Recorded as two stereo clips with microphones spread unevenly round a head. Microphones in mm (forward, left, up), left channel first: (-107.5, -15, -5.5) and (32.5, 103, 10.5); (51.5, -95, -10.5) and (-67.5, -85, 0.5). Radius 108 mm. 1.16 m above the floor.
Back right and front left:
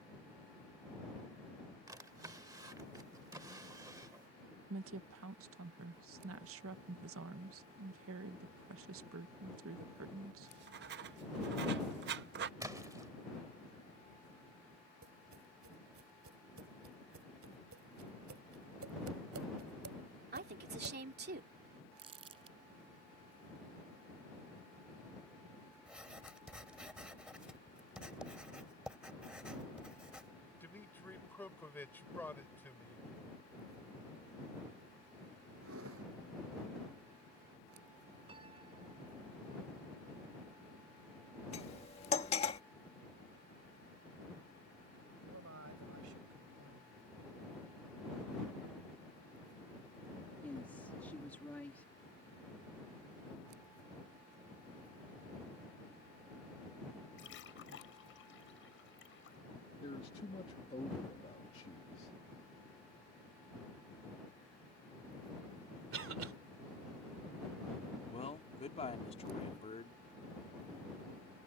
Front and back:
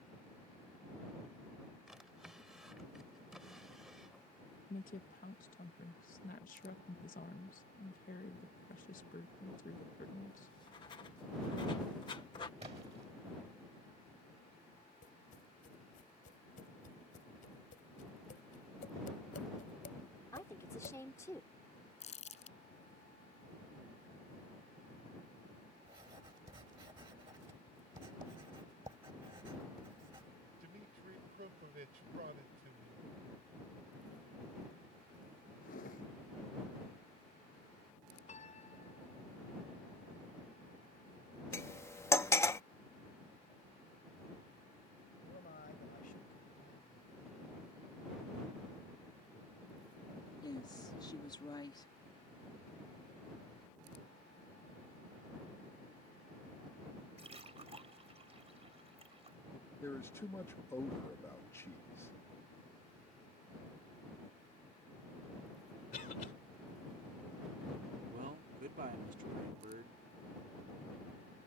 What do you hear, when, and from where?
1.9 s a drawer: 95° left
4.7 s a woman speaking: 35° left
10.4 s writing: 45° left
12.6 s a splash: 110° left
15.0 s tapping: 20° left
20.3 s a woman speaking: 70° left
22.0 s crumpling: 20° right
25.9 s writing: 120° left
30.6 s a man speaking: 140° left
35.6 s a drawer: 15° left
38.3 s a piano: 30° right
41.5 s cutlery clinking: 75° right
45.2 s a man speaking: 20° left
50.4 s a woman speaking: 55° right
57.2 s a splash: 155° right
59.8 s a man speaking: 75° right
65.9 s a cough: 40° left
68.1 s a man speaking: 165° left